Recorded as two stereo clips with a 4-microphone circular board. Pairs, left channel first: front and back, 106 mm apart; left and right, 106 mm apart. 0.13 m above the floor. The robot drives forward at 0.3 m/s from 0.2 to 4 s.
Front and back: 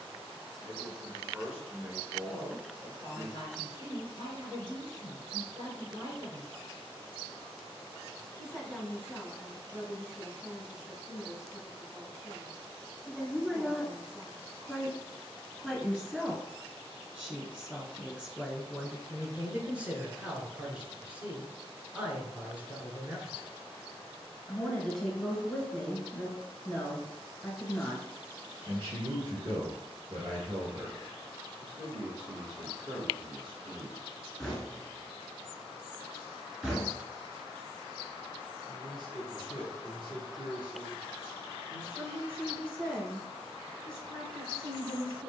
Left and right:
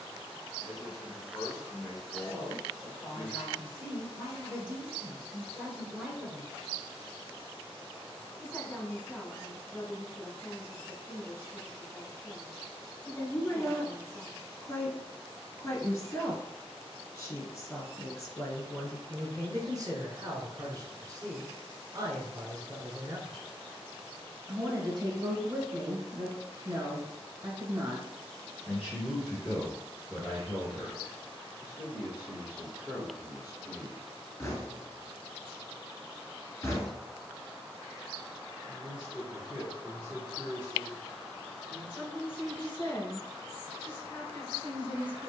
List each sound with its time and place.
0.6 s a man speaking: 105° left, 1.9 m; by 3.3 s 135° left, 2 m
2.3 s a woman speaking: 165° right, 1.9 m; by 6.5 s 170° right, 2.5 m
8.4 s a woman speaking: 125° left, 1.2 m
13.3 s a woman speaking: 105° left, 1.6 m
19.1 s a man speaking: 110° right, 1.4 m
24.5 s a woman speaking: 85° right, 1.9 m
28.6 s a man speaking: 165° left, 2 m
31.6 s a man speaking: 160° right, 1.7 m
34.4 s knocking: 100° left, 1.4 m
38.7 s a man speaking: 155° right, 1.4 m
42.0 s a woman speaking: 150° left, 2.0 m